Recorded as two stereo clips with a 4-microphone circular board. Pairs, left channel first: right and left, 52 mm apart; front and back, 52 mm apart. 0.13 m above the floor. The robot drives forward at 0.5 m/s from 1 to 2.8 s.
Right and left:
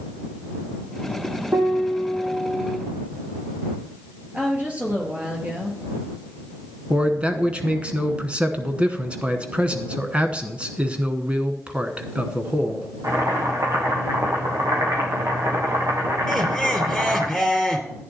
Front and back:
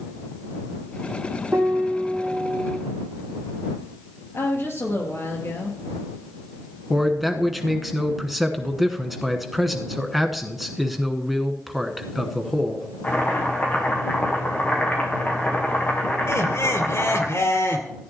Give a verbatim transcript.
Oh, just a little while ago. Or that which makes no perceptible difference by its presence or absence is no real part of the whole.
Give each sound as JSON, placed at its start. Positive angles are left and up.
{"t": 1.5, "sound": "a piano", "azimuth_deg": 130, "distance_m": 2.5}
{"t": 4.3, "sound": "a woman speaking", "azimuth_deg": 30, "distance_m": 3.0}
{"t": 6.9, "sound": "a man speaking", "azimuth_deg": 95, "distance_m": 1.1}
{"t": 13.0, "sound": "boiling", "azimuth_deg": 65, "distance_m": 3.0}
{"t": 16.3, "sound": "laughter", "azimuth_deg": -5, "distance_m": 2.0}